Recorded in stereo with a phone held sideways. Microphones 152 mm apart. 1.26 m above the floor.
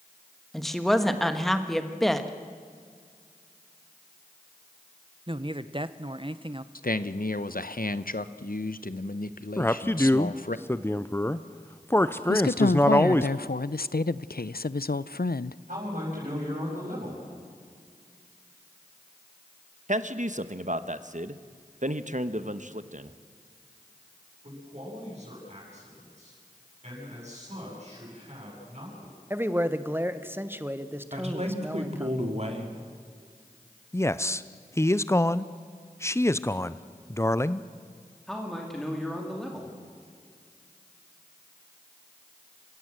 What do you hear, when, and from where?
0.5 s a woman speaking: centre (ahead or behind), 1.5 m
5.3 s a man speaking: 35° right (ahead or behind), 0.8 m
6.8 s a man speaking: 70° left (ahead or behind), 0.9 m
9.6 s a man speaking: 15° left (ahead or behind), 0.6 m
12.3 s a woman speaking: 85° left, 0.5 m
15.7 s a man speaking: 60° right (ahead or behind), 7.5 m
19.9 s a man speaking: 55° right (ahead or behind), 1.0 m
24.4 s a man speaking: 45° right (ahead or behind), 8.5 m
29.3 s a man speaking: 15° right (ahead or behind), 1.1 m
31.1 s a woman speaking: 45° right (ahead or behind), 3 m
33.9 s a man speaking: 20° left (ahead or behind), 0.6 m
38.3 s a man speaking: centre (ahead or behind), 3 m